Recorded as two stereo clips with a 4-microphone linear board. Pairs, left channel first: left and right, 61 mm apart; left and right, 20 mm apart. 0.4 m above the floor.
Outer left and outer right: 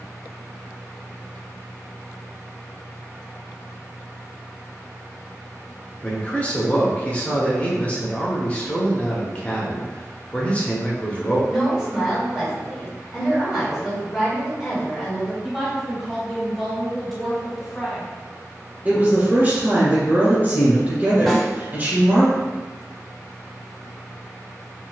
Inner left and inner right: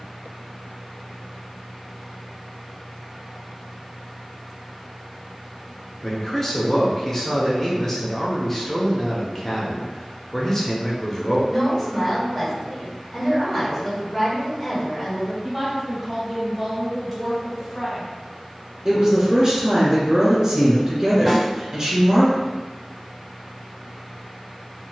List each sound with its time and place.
6.0 s a man speaking: 25° left (ahead or behind), 0.8 m
11.5 s a woman speaking: 10° right (ahead or behind), 1.5 m
15.4 s a woman speaking: 5° left (ahead or behind), 1.1 m
18.9 s a woman speaking: 30° right (ahead or behind), 1.6 m
21.3 s a snare drum: 5° left (ahead or behind), 1.3 m